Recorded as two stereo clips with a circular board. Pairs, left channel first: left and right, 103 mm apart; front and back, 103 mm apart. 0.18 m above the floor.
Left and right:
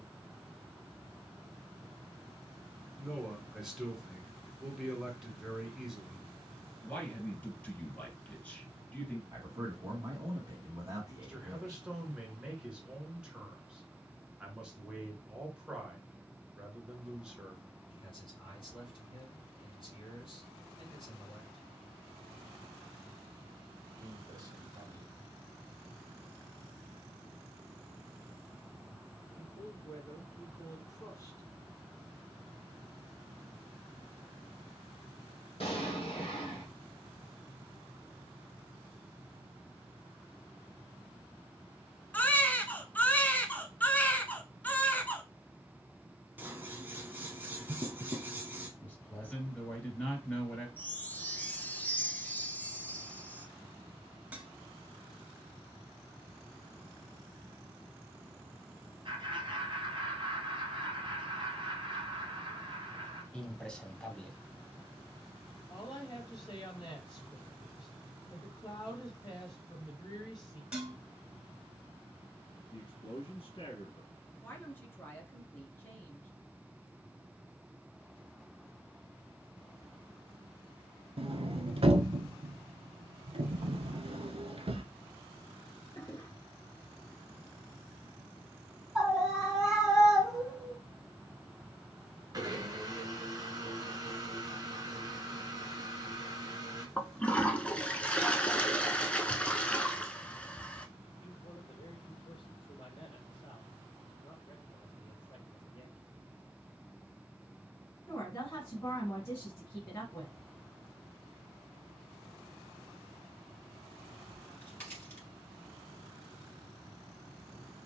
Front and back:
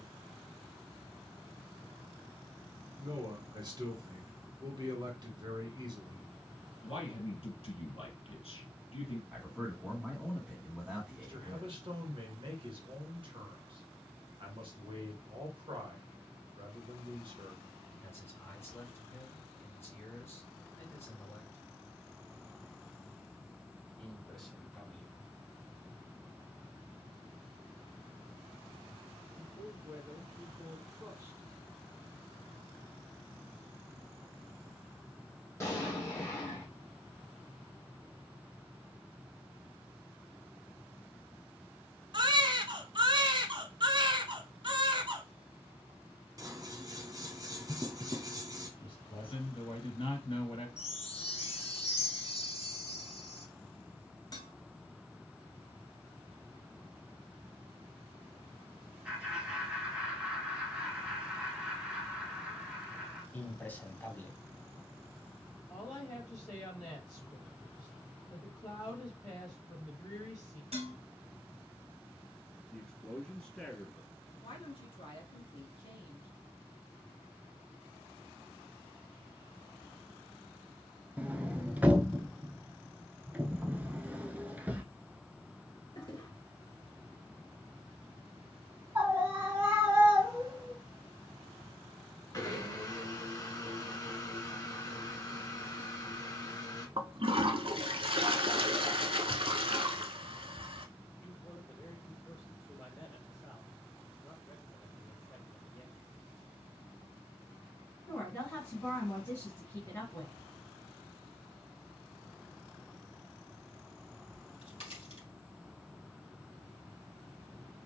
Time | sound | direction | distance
3.0 | a man speaking | 175° right | 1.8 m
6.8 | a man speaking | 20° left | 3.5 m
9.3 | a man speaking | 105° right | 2.0 m
11.2 | a man speaking | 170° right | 1.9 m
17.9 | a man speaking | 65° left | 3 m
24.0 | a man speaking | 85° right | 2.0 m
29.4 | a woman speaking | 130° left | 1.4 m
35.6 | an explosion | 65° left | 2.5 m
42.1 | a baby crying | 160° left | 0.7 m
46.4 | scissors | 150° right | 0.8 m
48.8 | a man speaking | 20° left | 3.5 m
50.8 | a chime | 15° left | 0.7 m
54.3 | dishes clattering | 25° right | 0.9 m
59.0 | laughter | 105° right | 2.5 m
63.3 | a man speaking | 30° left | 1.0 m
65.7 | a woman speaking | 50° left | 3 m
70.7 | dishes clattering | 170° right | 2.5 m
72.7 | a man speaking | 75° left | 2.5 m
74.4 | a woman speaking | 20° left | 2 m
81.2 | a sliding door | 105° right | 0.6 m
86.0 | a toilet flushing | 40° left | 2.5 m
89.0 | a scream | 165° right | 1.3 m
92.3 | a blender | 50° right | 1.7 m
97.0 | a toilet flushing | 165° left | 0.6 m
101.2 | a man speaking | 60° left | 3 m
108.1 | a woman speaking | 45° left | 1.7 m
114.3 | a crack | 20° left | 3 m